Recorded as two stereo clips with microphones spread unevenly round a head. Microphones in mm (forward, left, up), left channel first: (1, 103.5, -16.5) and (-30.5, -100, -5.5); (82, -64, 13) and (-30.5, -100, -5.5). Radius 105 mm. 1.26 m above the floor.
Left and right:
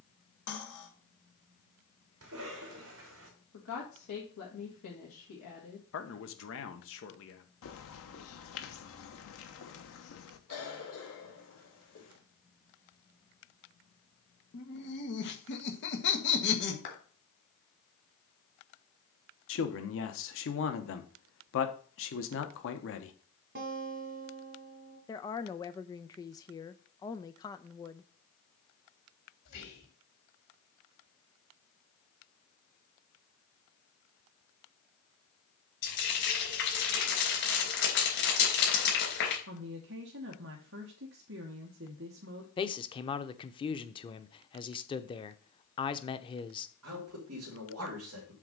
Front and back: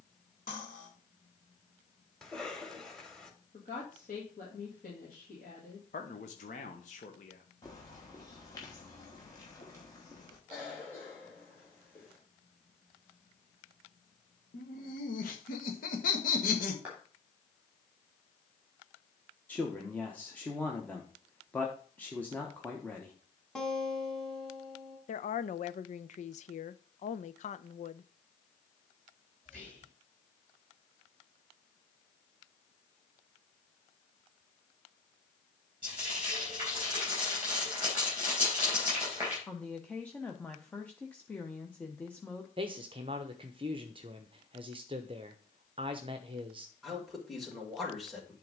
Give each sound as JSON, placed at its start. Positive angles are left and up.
{"t": 0.5, "sound": "cutlery clinking", "azimuth_deg": 65, "distance_m": 3.0}
{"t": 2.2, "sound": "a cough", "azimuth_deg": -70, "distance_m": 3.0}
{"t": 3.5, "sound": "a woman speaking", "azimuth_deg": 65, "distance_m": 1.9}
{"t": 5.9, "sound": "a man speaking", "azimuth_deg": 60, "distance_m": 1.1}
{"t": 7.6, "sound": "a bird", "azimuth_deg": 95, "distance_m": 1.1}
{"t": 10.5, "sound": "a cough", "azimuth_deg": 100, "distance_m": 4.0}
{"t": 14.5, "sound": "laughter", "azimuth_deg": 40, "distance_m": 1.7}
{"t": 16.9, "sound": "a clap", "azimuth_deg": 115, "distance_m": 2.5}
{"t": 19.5, "sound": "a man speaking", "azimuth_deg": 105, "distance_m": 1.0}
{"t": 23.6, "sound": "a guitar", "azimuth_deg": -60, "distance_m": 2.0}
{"t": 25.1, "sound": "a woman speaking", "azimuth_deg": 5, "distance_m": 0.5}
{"t": 29.4, "sound": "whispering", "azimuth_deg": 75, "distance_m": 4.5}
{"t": 35.8, "sound": "frying", "azimuth_deg": 115, "distance_m": 4.0}
{"t": 39.5, "sound": "a woman speaking", "azimuth_deg": -65, "distance_m": 1.0}
{"t": 42.6, "sound": "a man speaking", "azimuth_deg": 145, "distance_m": 0.7}
{"t": 46.8, "sound": "a man speaking", "azimuth_deg": -70, "distance_m": 2.5}